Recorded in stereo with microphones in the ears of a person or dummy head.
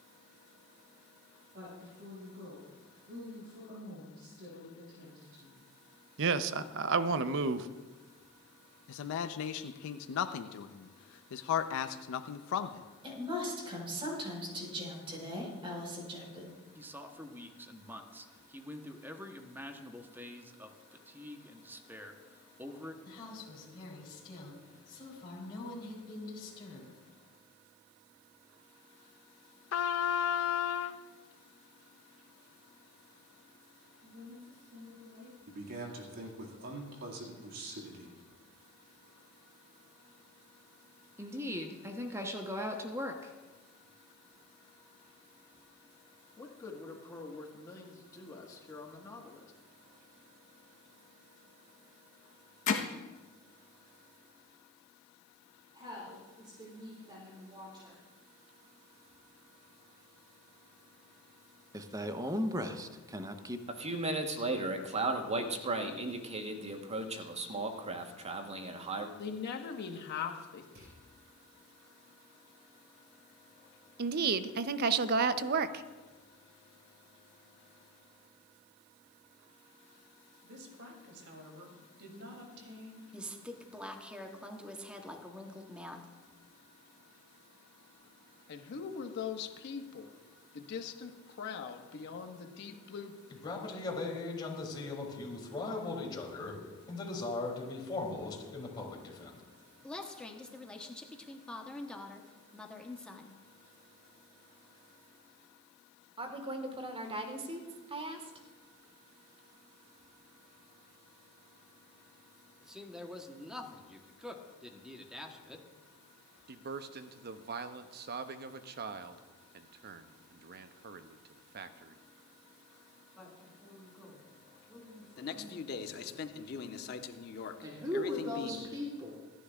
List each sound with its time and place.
1.5 s a woman speaking: 50° right (ahead or behind), 7 m
6.2 s a man speaking: 70° right (ahead or behind), 0.7 m
8.9 s a man speaking: 80° left, 0.7 m
13.0 s a woman speaking: 30° right (ahead or behind), 5 m
16.8 s a man speaking: 10° right (ahead or behind), 1.0 m
23.1 s a woman speaking: 25° left (ahead or behind), 3.5 m
29.7 s a trumpet: 80° left, 0.7 m
34.0 s a woman speaking: 45° right (ahead or behind), 6.5 m
35.5 s a man speaking: 60° right (ahead or behind), 2 m
41.2 s a woman speaking: 15° right (ahead or behind), 0.9 m
46.4 s a man speaking: 15° left (ahead or behind), 1.6 m
52.7 s hammering: 45° left (ahead or behind), 1.1 m
55.7 s a woman speaking: 25° right (ahead or behind), 2.5 m
61.7 s a man speaking: 20° right (ahead or behind), 0.8 m
63.7 s a man speaking: 35° right (ahead or behind), 1.2 m
69.2 s a woman speaking: 65° left (ahead or behind), 1.3 m
70.8 s a door slam: 75° right (ahead or behind), 5.5 m
74.0 s a woman speaking: 55° right (ahead or behind), 0.7 m
80.4 s a woman speaking: 60° right (ahead or behind), 3 m
83.1 s a woman speaking: 5° right (ahead or behind), 0.9 m
88.5 s a woman speaking: 60° left (ahead or behind), 1.4 m
93.3 s a man speaking: 25° left (ahead or behind), 3 m
99.8 s a woman speaking: 5° left (ahead or behind), 1.0 m
106.2 s a woman speaking: 30° right (ahead or behind), 1.6 m
112.6 s a man speaking: centre (ahead or behind), 1.1 m
116.5 s a man speaking: 50° right (ahead or behind), 0.6 m
123.2 s a woman speaking: 5° left (ahead or behind), 6.5 m
125.2 s a man speaking: 55° left (ahead or behind), 1.1 m
127.6 s a woman speaking: 20° right (ahead or behind), 1.3 m